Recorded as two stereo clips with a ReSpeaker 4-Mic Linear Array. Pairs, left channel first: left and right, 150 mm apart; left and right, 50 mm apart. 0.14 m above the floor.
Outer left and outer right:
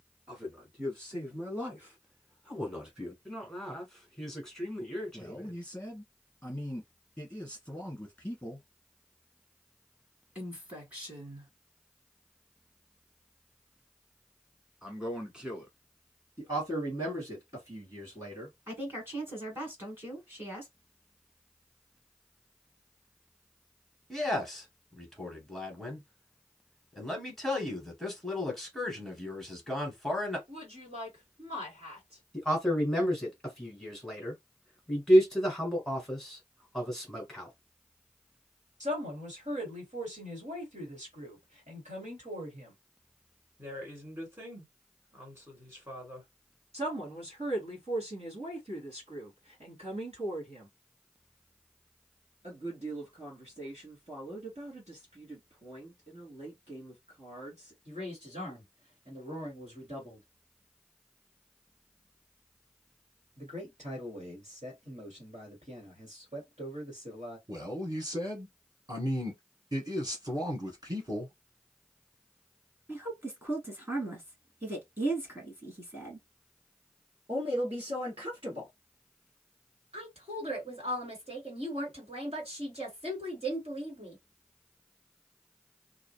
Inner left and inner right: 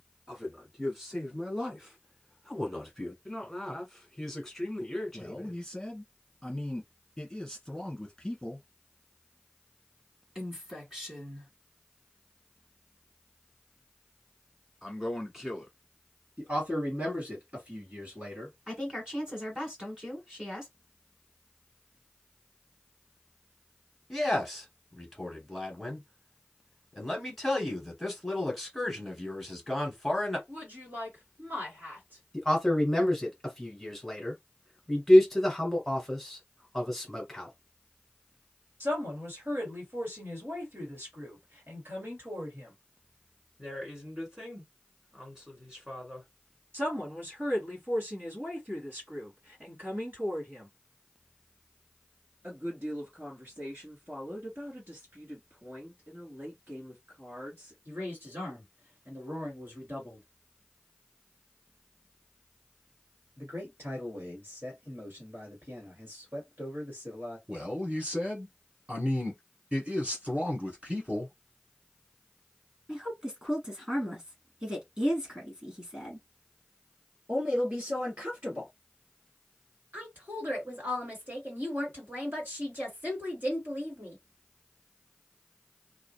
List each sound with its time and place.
0.3 s a man speaking: 15° right (ahead or behind), 1.5 m; by 3.1 s 5° right (ahead or behind), 1.3 m
3.2 s a woman speaking: 5° left (ahead or behind), 1.1 m
5.1 s a man speaking: 10° left (ahead or behind), 1.5 m
10.3 s a woman speaking: 10° right (ahead or behind), 1.9 m
14.8 s a man speaking: 5° right (ahead or behind), 1.1 m
16.4 s a man speaking: 30° right (ahead or behind), 2 m
18.7 s a woman speaking: 15° right (ahead or behind), 1.5 m
24.1 s a man speaking: centre (ahead or behind), 1.3 m
30.5 s a woman speaking: 40° right (ahead or behind), 2 m
32.3 s a man speaking: 5° left (ahead or behind), 1.3 m
38.8 s a woman speaking: 50° right (ahead or behind), 2.0 m
43.6 s a woman speaking: 15° right (ahead or behind), 1.6 m
46.7 s a woman speaking: 45° right (ahead or behind), 2 m
52.4 s a woman speaking: 45° right (ahead or behind), 2.5 m
57.9 s a man speaking: 40° right (ahead or behind), 2 m
63.4 s a man speaking: 50° right (ahead or behind), 1.8 m
67.5 s a man speaking: 25° right (ahead or behind), 1.4 m
72.9 s a woman speaking: 20° right (ahead or behind), 1.6 m
77.3 s a woman speaking: 40° right (ahead or behind), 1.7 m
79.9 s a woman speaking: 40° right (ahead or behind), 2 m